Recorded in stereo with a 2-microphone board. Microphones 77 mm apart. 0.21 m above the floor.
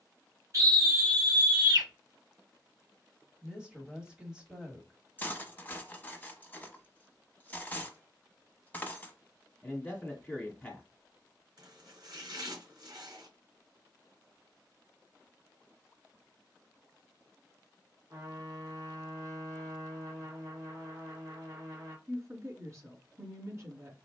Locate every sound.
0.5 s a scream: 45° right (ahead or behind), 2 m; by 1.9 s 60° right (ahead or behind), 3 m
3.4 s a woman speaking: 10° right (ahead or behind), 1.6 m
5.2 s cutlery clinking: 20° left (ahead or behind), 0.8 m
9.6 s a man speaking: 25° left (ahead or behind), 1.6 m
11.6 s chopping: 55° right (ahead or behind), 2 m
18.1 s a trumpet: 40° right (ahead or behind), 1.9 m
22.1 s a woman speaking: 40° right (ahead or behind), 1.4 m